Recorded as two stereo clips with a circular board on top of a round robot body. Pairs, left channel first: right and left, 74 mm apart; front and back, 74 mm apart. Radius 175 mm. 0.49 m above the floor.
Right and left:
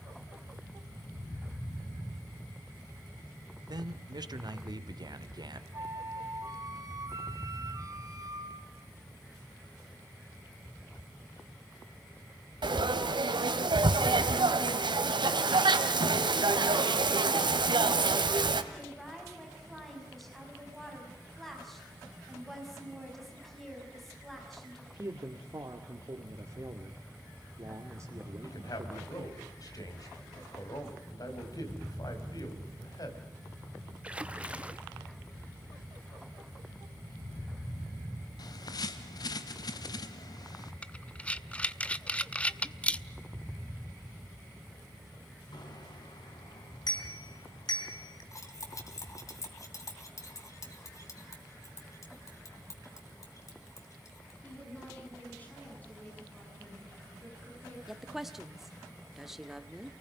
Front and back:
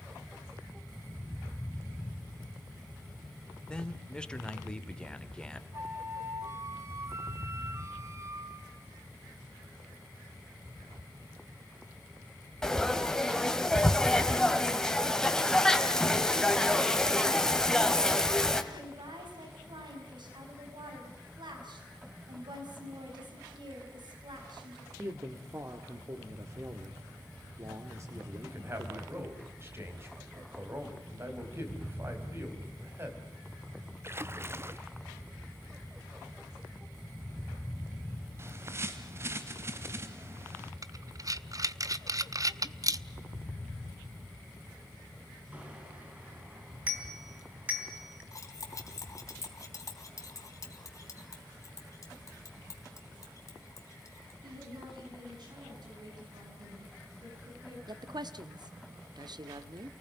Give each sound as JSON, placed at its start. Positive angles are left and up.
{"t": 3.7, "sound": "a man speaking", "azimuth_deg": 75, "distance_m": 2.0}
{"t": 5.7, "sound": "a flute", "azimuth_deg": 130, "distance_m": 1.5}
{"t": 12.6, "sound": "frying", "azimuth_deg": 80, "distance_m": 1.7}
{"t": 18.7, "sound": "a woman speaking", "azimuth_deg": 180, "distance_m": 5.5}
{"t": 25.0, "sound": "a man speaking", "azimuth_deg": 135, "distance_m": 2.0}
{"t": 28.4, "sound": "a man speaking", "azimuth_deg": -125, "distance_m": 4.5}
{"t": 34.0, "sound": "a splash", "azimuth_deg": 155, "distance_m": 1.0}
{"t": 38.4, "sound": "a bird", "azimuth_deg": -125, "distance_m": 0.5}
{"t": 40.8, "sound": "breathing", "azimuth_deg": -160, "distance_m": 1.0}
{"t": 45.5, "sound": "a bicycle bell", "azimuth_deg": -110, "distance_m": 3.5}
{"t": 48.3, "sound": "cutlery clinking", "azimuth_deg": -45, "distance_m": 3.0}
{"t": 54.4, "sound": "a woman speaking", "azimuth_deg": -160, "distance_m": 9.0}
{"t": 57.9, "sound": "a woman speaking", "azimuth_deg": 175, "distance_m": 1.5}